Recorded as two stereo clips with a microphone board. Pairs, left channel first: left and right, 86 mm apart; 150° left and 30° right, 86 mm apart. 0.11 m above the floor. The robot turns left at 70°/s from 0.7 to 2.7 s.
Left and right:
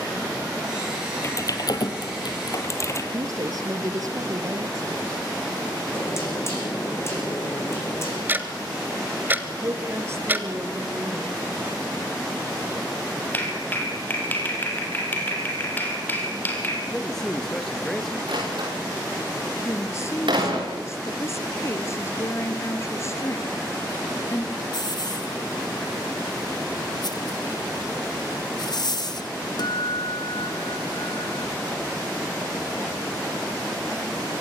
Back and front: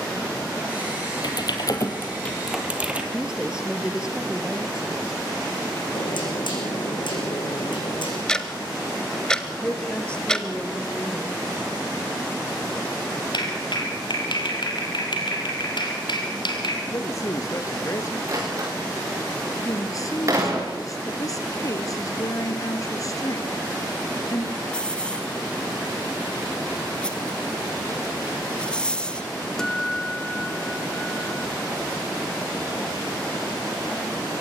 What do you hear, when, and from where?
1.2 s typing on a keyboard: 145° left, 2.5 m; by 3.0 s 45° left, 2.5 m
3.1 s a woman speaking: 105° right, 2 m
5.9 s knocking: 145° left, 6.5 m
8.3 s ticking: 135° right, 1.5 m
9.6 s a woman speaking: 135° right, 2 m
13.3 s a clap: 155° left, 3.5 m
16.9 s a man speaking: 175° left, 1.7 m
18.3 s a door slam: 80° right, 7.5 m
19.6 s a woman speaking: 130° left, 2 m
24.7 s a hiss: 75° left, 0.5 m
29.6 s a guitar: 65° left, 0.8 m